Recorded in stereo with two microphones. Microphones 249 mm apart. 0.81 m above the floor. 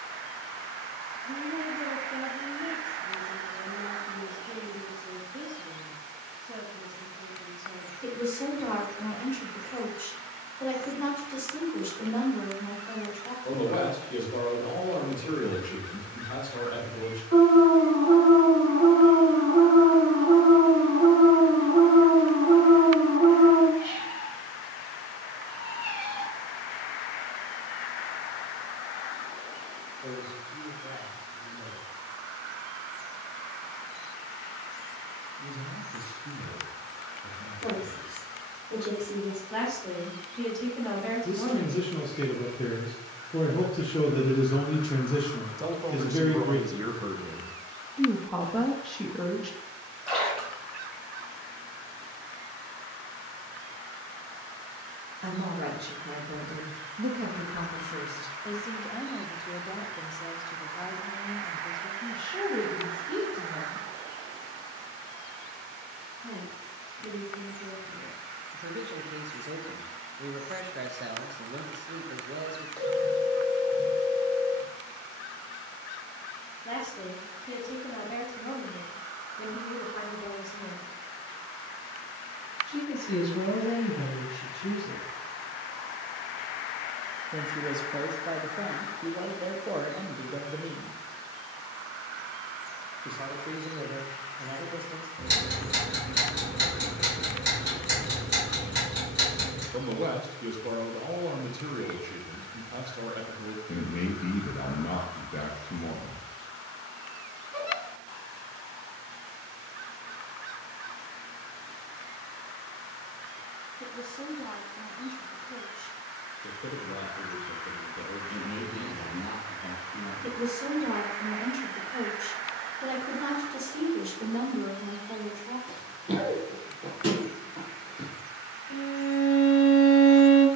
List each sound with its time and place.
1.2 s a woman speaking: 30° right (ahead or behind), 1.0 m
8.0 s a woman speaking: 10° left (ahead or behind), 1.6 m
13.4 s a man speaking: 35° left (ahead or behind), 1.3 m
17.3 s an alarm: 50° right (ahead or behind), 1.5 m
23.8 s a squeak: 45° right (ahead or behind), 1.1 m
30.0 s a man speaking: 15° right (ahead or behind), 2.0 m
35.4 s a man speaking: 60° right (ahead or behind), 0.8 m
37.6 s a woman speaking: 70° right (ahead or behind), 2.0 m
39.5 s a woman speaking: centre (ahead or behind), 1.8 m
41.2 s a man speaking: 20° left (ahead or behind), 0.7 m
45.6 s a man speaking: 15° right (ahead or behind), 0.7 m
48.0 s a woman speaking: centre (ahead or behind), 0.6 m
50.1 s a splash: centre (ahead or behind), 1.9 m
55.2 s a woman speaking: 45° right (ahead or behind), 1.2 m
58.4 s a woman speaking: 15° left (ahead or behind), 0.7 m
62.0 s a woman speaking: 20° right (ahead or behind), 1.2 m
66.2 s a woman speaking: 40° right (ahead or behind), 2.0 m
68.5 s a man speaking: 45° right (ahead or behind), 0.6 m
72.8 s a phone ringing: 5° left (ahead or behind), 1.4 m
76.7 s a woman speaking: 15° left (ahead or behind), 1.2 m
82.7 s a woman speaking: 45° right (ahead or behind), 1.8 m
87.3 s a man speaking: 15° right (ahead or behind), 0.6 m
93.0 s a man speaking: 20° right (ahead or behind), 0.8 m
95.2 s ticking: 45° right (ahead or behind), 2.5 m
99.7 s a man speaking: 45° right (ahead or behind), 0.8 m
103.7 s a man speaking: 40° left (ahead or behind), 0.5 m
107.5 s a giggle: 75° right (ahead or behind), 1.4 m
113.8 s a woman speaking: 5° left (ahead or behind), 1.2 m
116.4 s a man speaking: 60° left (ahead or behind), 0.6 m
118.3 s a man speaking: 30° left (ahead or behind), 1.1 m
120.2 s a woman speaking: 60° right (ahead or behind), 2.5 m
125.7 s running footsteps: 35° right (ahead or behind), 1.2 m; by 128.0 s 15° right (ahead or behind), 2.5 m
127.0 s a snare drum: 70° right (ahead or behind), 2 m
128.7 s a violin: 65° left (ahead or behind), 1.0 m